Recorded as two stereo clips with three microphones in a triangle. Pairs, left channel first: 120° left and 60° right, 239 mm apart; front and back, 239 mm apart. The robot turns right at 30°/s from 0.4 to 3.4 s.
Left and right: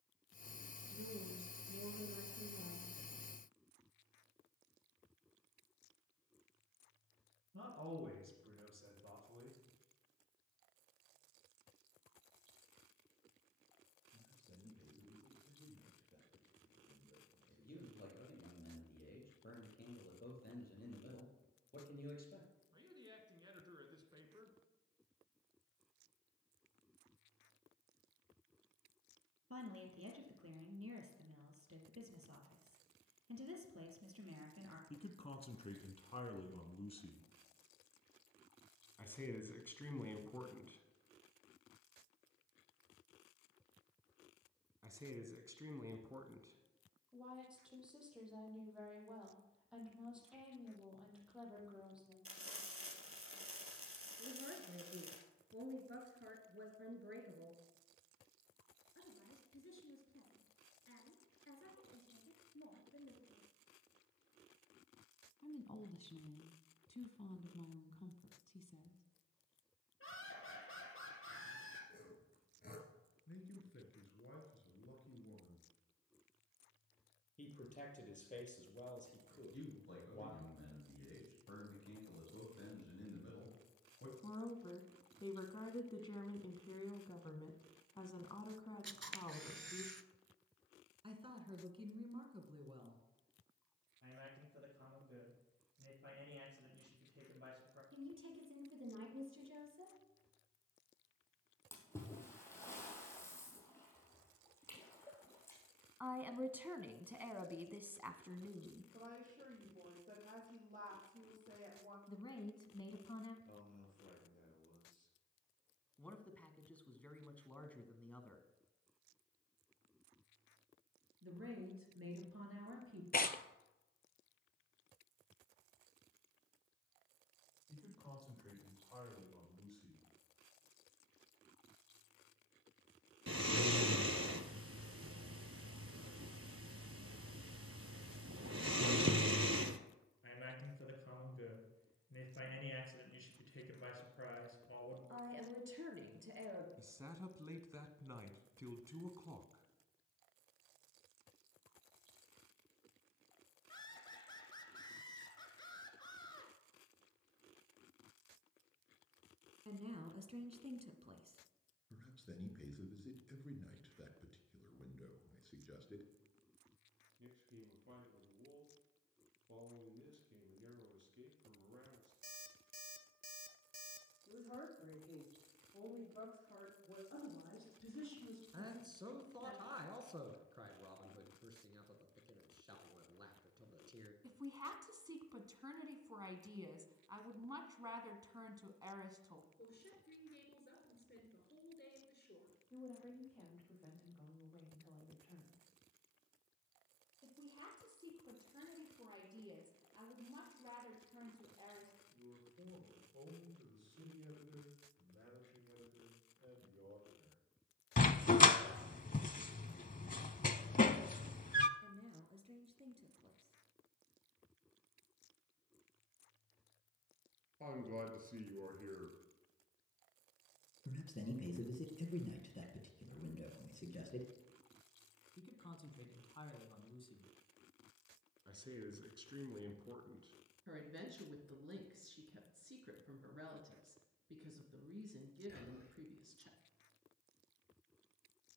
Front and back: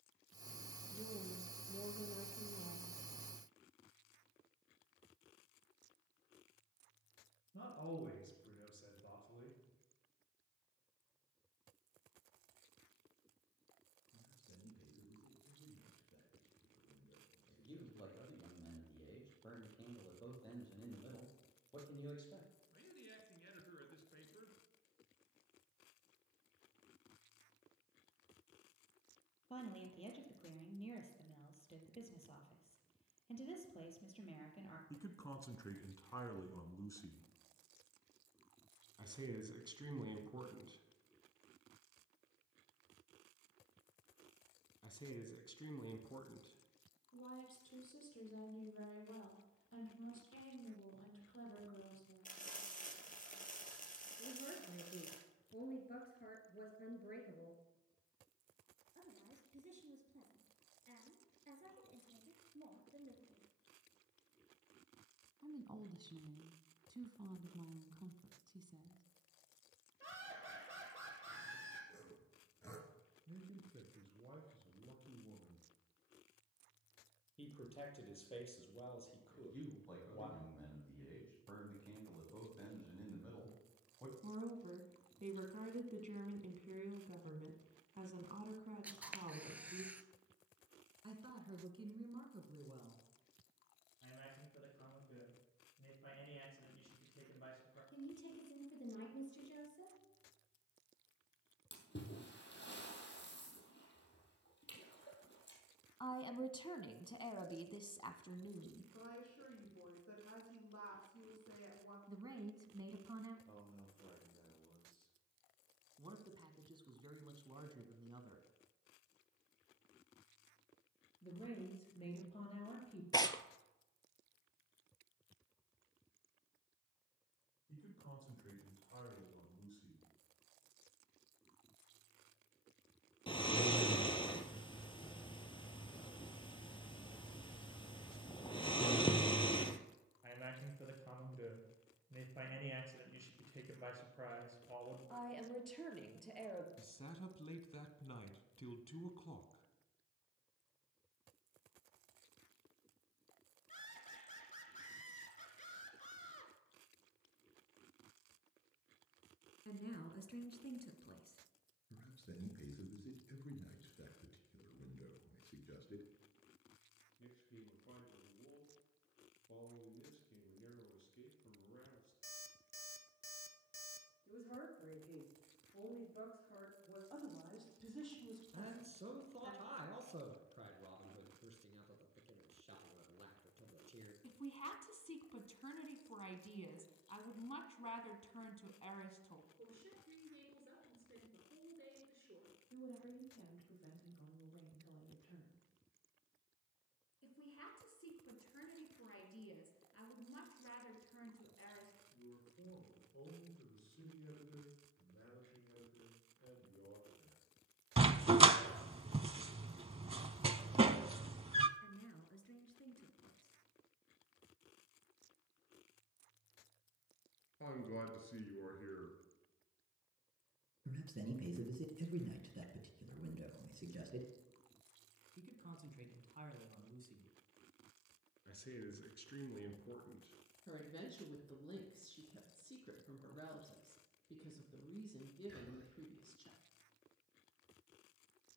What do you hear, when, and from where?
0.9 s a woman speaking: 100° right, 3 m; by 3.0 s 35° right, 3 m
7.5 s a man speaking: 35° right, 5 m
14.1 s a man speaking: 5° right, 6 m
17.5 s a man speaking: 70° left, 5 m
22.7 s a man speaking: 5° left, 1.9 m
29.5 s a woman speaking: 65° right, 3.5 m
34.9 s a man speaking: 70° left, 1.8 m
39.0 s a man speaking: 175° right, 1.5 m
44.8 s a man speaking: 10° right, 1.2 m
47.1 s a woman speaking: 25° left, 5 m
52.2 s frying: 55° right, 2.5 m
54.2 s a woman speaking: 40° right, 2 m
59.0 s a woman speaking: 125° left, 3 m
65.4 s a woman speaking: 130° left, 1.1 m
70.0 s laughter: 100° left, 3.5 m
71.9 s sawing: 75° left, 2.5 m
73.3 s a man speaking: 115° left, 2.5 m
77.4 s a man speaking: 65° left, 4 m
79.3 s a man speaking: 85° left, 6.5 m
84.2 s a woman speaking: 175° left, 1.3 m
88.8 s a camera shutter: 95° right, 0.7 m
91.0 s a woman speaking: 120° right, 2 m
94.0 s a man speaking: 20° right, 5 m
97.9 s a woman speaking: 35° right, 4 m
101.7 s a splash: 40° left, 3 m
106.0 s a woman speaking: 5° left, 1.0 m
108.9 s a woman speaking: 5° right, 4.5 m
112.1 s a woman speaking: 145° left, 1.1 m
113.5 s a man speaking: 70° left, 4 m
116.0 s a man speaking: 165° right, 1.3 m
121.2 s a woman speaking: 60° right, 4 m
123.1 s tearing paper: 75° left, 0.7 m
127.7 s a man speaking: 35° left, 8 m
133.3 s snoring: 65° right, 1.0 m
140.2 s a man speaking: 105° left, 3.5 m
145.1 s a woman speaking: 90° right, 3 m
146.8 s a man speaking: straight ahead, 1.3 m
153.7 s laughter: 55° left, 1.9 m
159.7 s a woman speaking: 10° right, 1.5 m
161.9 s a man speaking: 30° left, 2.5 m
167.2 s a man speaking: 30° right, 4.5 m
172.2 s an alarm clock: 15° right, 1.4 m
174.3 s a woman speaking: 50° left, 8 m
177.1 s a woman speaking: 90° left, 5 m
178.5 s a man speaking: 125° right, 2.0 m
184.2 s a woman speaking: 10° right, 1.7 m
189.6 s a woman speaking: 150° left, 3 m
192.7 s a woman speaking: 40° left, 7 m
197.2 s a woman speaking: 10° left, 3.5 m
202.1 s a man speaking: 25° right, 7.5 m
208.0 s a dog barking: 135° left, 0.5 m
211.8 s a woman speaking: straight ahead, 2 m
217.6 s a man speaking: 15° right, 2.5 m
220.8 s a man speaking: 155° left, 1.9 m
225.4 s a man speaking: 170° left, 1.8 m
228.4 s a man speaking: straight ahead, 1.5 m
230.7 s a woman speaking: 65° right, 2.5 m
235.5 s whispering: 15° right, 7.5 m